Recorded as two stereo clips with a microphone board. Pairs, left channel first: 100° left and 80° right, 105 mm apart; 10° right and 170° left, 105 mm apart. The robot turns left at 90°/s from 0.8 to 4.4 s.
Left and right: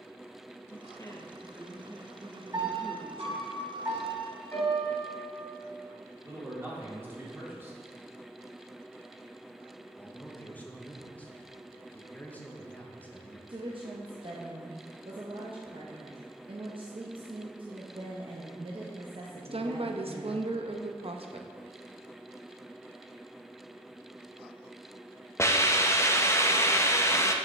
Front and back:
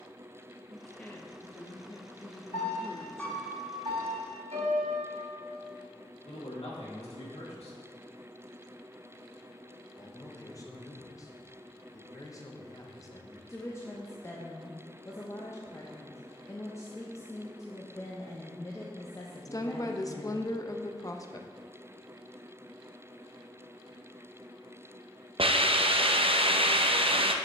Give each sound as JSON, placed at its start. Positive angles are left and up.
{"t": 0.7, "sound": "a woman speaking", "azimuth_deg": 80, "distance_m": 1.0}
{"t": 2.5, "sound": "a piano", "azimuth_deg": -20, "distance_m": 2.0}
{"t": 6.2, "sound": "a man speaking", "azimuth_deg": -10, "distance_m": 2.5}
{"t": 10.0, "sound": "a man speaking", "azimuth_deg": 30, "distance_m": 1.0}
{"t": 13.5, "sound": "a woman speaking", "azimuth_deg": -70, "distance_m": 0.8}
{"t": 19.4, "sound": "a woman speaking", "azimuth_deg": -65, "distance_m": 0.7}
{"t": 25.4, "sound": "a hiss", "azimuth_deg": 155, "distance_m": 0.5}